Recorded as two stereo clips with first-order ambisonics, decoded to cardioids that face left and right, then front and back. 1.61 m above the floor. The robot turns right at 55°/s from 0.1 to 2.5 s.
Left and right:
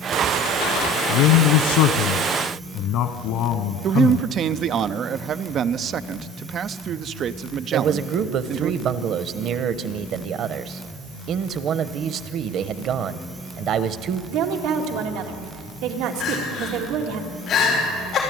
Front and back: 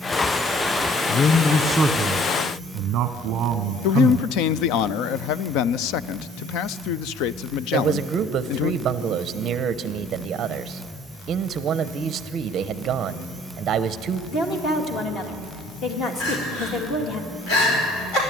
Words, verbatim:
Wind was certain, and not long. To him pertains the honor of having been the second to pass through the Straits of Magellan. There was a group of three bungalows nearer to me than the others. Into one of these three they had gone, and I was too... They only bowed to one another. They did not speak, because they were going to have...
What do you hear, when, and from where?
1.1 s a man speaking: 55° left, 0.8 m; by 4.3 s 135° left, 0.8 m
3.8 s a man speaking: 35° right, 0.5 m
7.7 s a man speaking: 130° right, 0.7 m
14.3 s a woman speaking: 60° right, 2 m
16.2 s crying: 35° left, 5.5 m